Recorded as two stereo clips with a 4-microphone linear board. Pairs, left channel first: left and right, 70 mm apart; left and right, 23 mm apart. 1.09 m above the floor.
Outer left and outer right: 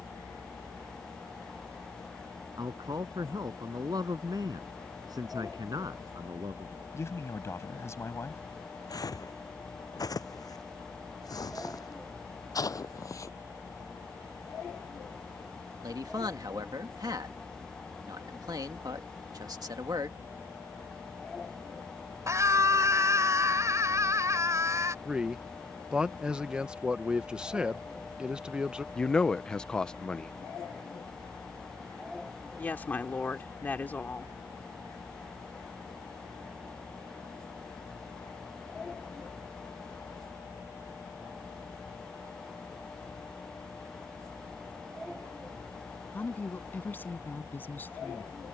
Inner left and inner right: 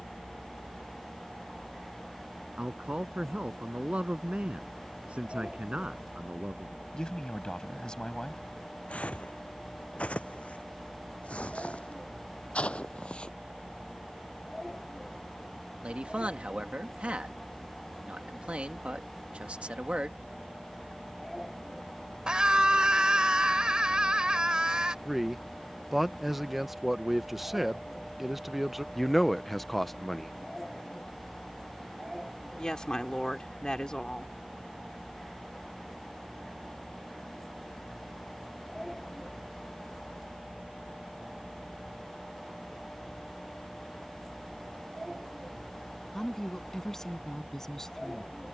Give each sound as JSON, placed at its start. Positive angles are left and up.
{"t": 2.6, "sound": "a man speaking", "side_deg": -65}
{"t": 6.9, "sound": "a man speaking", "side_deg": 40}
{"t": 8.9, "sound": "footsteps", "side_deg": 60}
{"t": 15.8, "sound": "a man speaking", "side_deg": -70}
{"t": 22.3, "sound": "a scream", "side_deg": -45}
{"t": 25.1, "sound": "a man speaking", "side_deg": -15}
{"t": 28.9, "sound": "a man speaking", "side_deg": 10}
{"t": 32.6, "sound": "a woman speaking", "side_deg": 25}
{"t": 46.1, "sound": "a woman speaking", "side_deg": 25}